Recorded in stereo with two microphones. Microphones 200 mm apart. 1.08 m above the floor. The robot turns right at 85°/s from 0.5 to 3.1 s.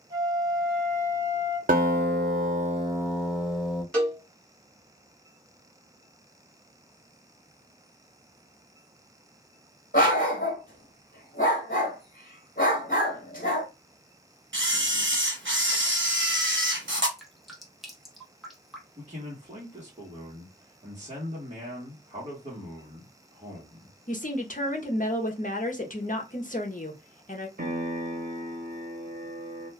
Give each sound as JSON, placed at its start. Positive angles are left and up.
{"t": 0.1, "sound": "a flute", "azimuth_deg": -30, "distance_m": 1.6}
{"t": 1.7, "sound": "a guitar", "azimuth_deg": -125, "distance_m": 0.6}
{"t": 3.9, "sound": "a cowbell", "side_deg": 5, "distance_m": 1.5}
{"t": 9.9, "sound": "a dog barking", "side_deg": 50, "distance_m": 1.1}
{"t": 14.5, "sound": "a camera shutter", "side_deg": -85, "distance_m": 0.8}
{"t": 17.2, "sound": "dripping", "side_deg": 0, "distance_m": 0.7}
{"t": 19.0, "sound": "a man speaking", "side_deg": -35, "distance_m": 1.1}
{"t": 24.1, "sound": "a woman speaking", "side_deg": 45, "distance_m": 0.6}
{"t": 27.6, "sound": "a piano", "side_deg": -50, "distance_m": 0.7}